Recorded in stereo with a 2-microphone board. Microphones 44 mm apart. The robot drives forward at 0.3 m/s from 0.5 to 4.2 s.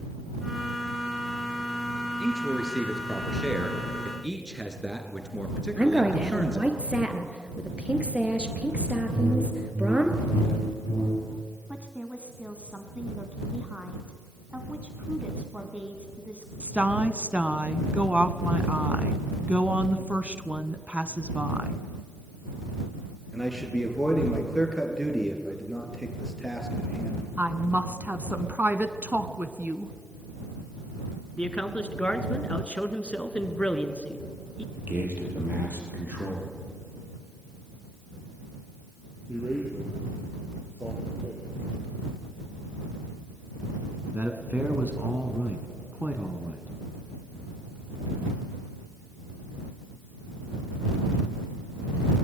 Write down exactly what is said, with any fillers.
Each will receive its proper share, if each has that which more particularly I'm going to have white satin with a pink sash, pink stockings, bronze. But there was still something lurking behind, of which Prudence forbade to discuss. Sigh, sigh, go off my eye, go on the first one that passes by. And I should be avoiding my clear-cut duty if I did not take this task in hand. I must have some private talk with you. The accomplished guardsman outshone himself in brilliancy. He gave to the mass control. He raised That affair was all right, quite all right.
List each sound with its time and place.
2.2 s a man speaking: 10° right (ahead or behind), 3 m
5.8 s a woman speaking: 25° right (ahead or behind), 2.5 m
9.1 s a whoosh: 75° right (ahead or behind), 5 m
11.7 s a woman speaking: 25° right (ahead or behind), 1.7 m
16.6 s a woman speaking: 35° right (ahead or behind), 1.1 m
23.3 s a man speaking: 5° left (ahead or behind), 3.5 m
27.4 s a woman speaking: 40° right (ahead or behind), 1.3 m
31.4 s a man speaking: 25° left (ahead or behind), 2 m
34.7 s a man speaking: 50° right (ahead or behind), 6 m
39.3 s a man speaking: 45° right (ahead or behind), 3.5 m
44.1 s a man speaking: 35° right (ahead or behind), 1.8 m